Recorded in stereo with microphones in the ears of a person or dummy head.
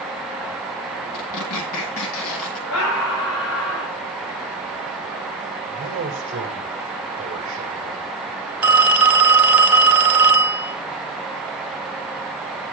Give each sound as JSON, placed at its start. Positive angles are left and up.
{"t": 1.1, "sound": "tearing paper", "side_deg": 75, "distance_m": 10.0}
{"t": 2.7, "sound": "a scream", "side_deg": 75, "distance_m": 7.5}
{"t": 5.7, "sound": "a man speaking", "side_deg": -30, "distance_m": 6.5}
{"t": 8.6, "sound": "a phone ringing", "side_deg": -10, "distance_m": 1.2}